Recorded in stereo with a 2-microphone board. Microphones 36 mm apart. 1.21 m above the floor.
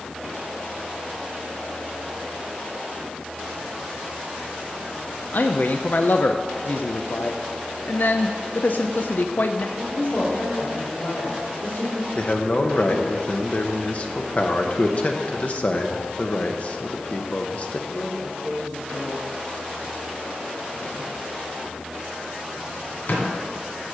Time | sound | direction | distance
5.3 | a man speaking | 60° left (ahead or behind) | 0.5 m
9.8 | a woman speaking | 80° left | 4 m
12.2 | a man speaking | 40° left (ahead or behind) | 0.9 m
17.9 | a drawer | 70° left (ahead or behind) | 2.5 m